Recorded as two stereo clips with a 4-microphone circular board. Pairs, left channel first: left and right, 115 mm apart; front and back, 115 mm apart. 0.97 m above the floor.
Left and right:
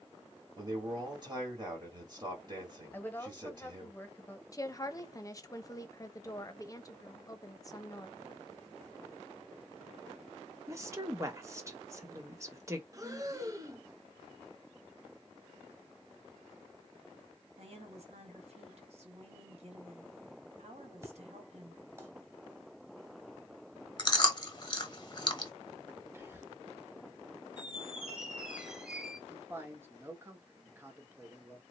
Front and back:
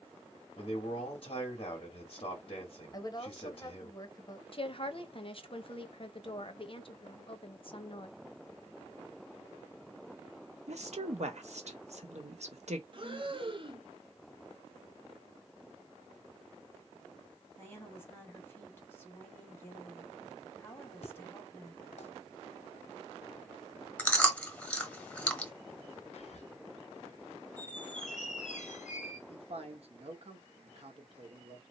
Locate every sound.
0.6 s a man speaking: 40° right, 1.6 m
2.9 s a woman speaking: 25° left, 0.9 m
4.5 s a woman speaking: 35° left, 0.7 m
10.7 s a woman speaking: 155° right, 1.0 m
12.9 s breathing: 150° right, 0.6 m
17.6 s a woman speaking: 70° right, 1.6 m
21.0 s an explosion: 20° right, 1.5 m
24.0 s chewing: 75° left, 0.9 m
26.1 s whispering: 20° right, 1.2 m
27.6 s a squeak: 5° right, 1.0 m
29.3 s a man speaking: 160° right, 1.1 m